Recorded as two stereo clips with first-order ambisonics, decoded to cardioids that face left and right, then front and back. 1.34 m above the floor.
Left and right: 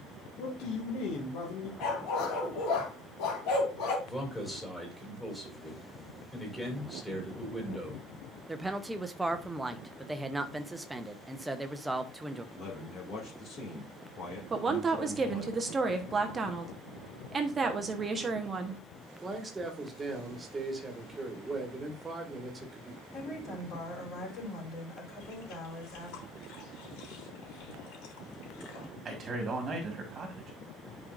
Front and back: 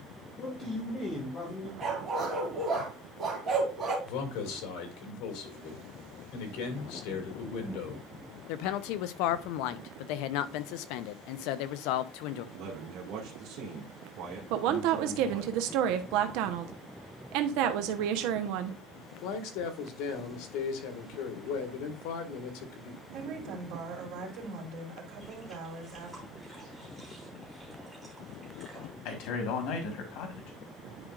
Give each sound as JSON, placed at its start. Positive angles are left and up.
{"t": 0.4, "sound": "a man speaking", "azimuth_deg": 65, "distance_m": 1.7}
{"t": 1.8, "sound": "a dog barking", "azimuth_deg": 115, "distance_m": 3.0}
{"t": 4.0, "sound": "a man speaking", "azimuth_deg": 5, "distance_m": 2.5}
{"t": 8.5, "sound": "a woman speaking", "azimuth_deg": -5, "distance_m": 0.7}
{"t": 12.6, "sound": "a man speaking", "azimuth_deg": 145, "distance_m": 2.0}
{"t": 14.5, "sound": "a woman speaking", "azimuth_deg": -160, "distance_m": 1.0}
{"t": 19.2, "sound": "a man speaking", "azimuth_deg": -10, "distance_m": 1.6}
{"t": 23.1, "sound": "a woman speaking", "azimuth_deg": 145, "distance_m": 3.5}
{"t": 25.2, "sound": "chewing", "azimuth_deg": 90, "distance_m": 3.5}
{"t": 29.1, "sound": "a man speaking", "azimuth_deg": -20, "distance_m": 1.6}